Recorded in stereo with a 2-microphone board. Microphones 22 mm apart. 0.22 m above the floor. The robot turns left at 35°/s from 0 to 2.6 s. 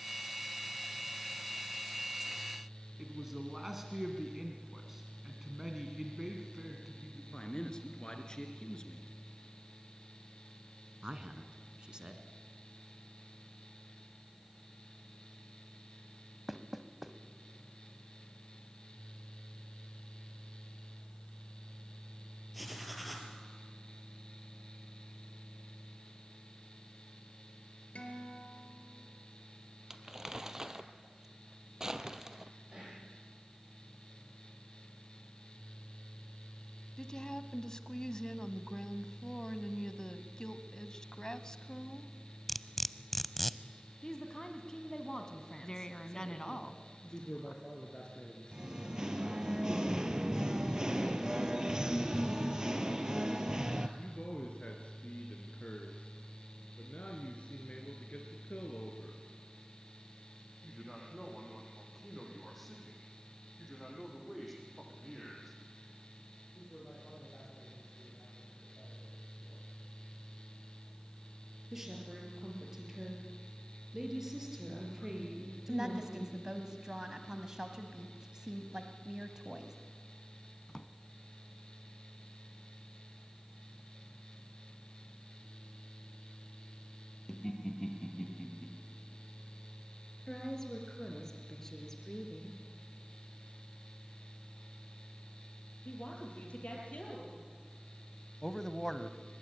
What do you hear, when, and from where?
3.0 s a man speaking: 15° right (ahead or behind), 2 m
7.3 s a man speaking: 35° left (ahead or behind), 2.5 m
11.0 s a man speaking: 35° right (ahead or behind), 2 m
16.5 s knocking: 5° right (ahead or behind), 1.1 m
22.5 s writing: centre (ahead or behind), 3.5 m
27.9 s a guitar: 60° left (ahead or behind), 4 m
29.9 s crumpling: 25° right (ahead or behind), 1.0 m
32.7 s whispering: 40° right (ahead or behind), 6.5 m
37.0 s a woman speaking: 30° left (ahead or behind), 1.3 m
42.5 s cutlery clinking: 10° left (ahead or behind), 0.6 m
44.0 s a woman speaking: 25° left (ahead or behind), 1.8 m
45.6 s a woman speaking: 35° left (ahead or behind), 1.5 m
47.1 s a man speaking: 40° left (ahead or behind), 2.5 m
48.5 s singing: 30° right (ahead or behind), 1.6 m
54.0 s a man speaking: 70° left (ahead or behind), 2.5 m
60.6 s a man speaking: centre (ahead or behind), 7 m
66.5 s a man speaking: 5° left (ahead or behind), 10 m
71.7 s a woman speaking: 15° right (ahead or behind), 5.5 m
75.7 s a woman speaking: 25° right (ahead or behind), 1.4 m
80.7 s a drawer: 40° left (ahead or behind), 0.9 m
87.3 s laughter: 15° left (ahead or behind), 5 m
90.3 s a woman speaking: 25° left (ahead or behind), 4 m
95.8 s a woman speaking: 75° left (ahead or behind), 6 m
98.4 s a man speaking: 20° left (ahead or behind), 1.0 m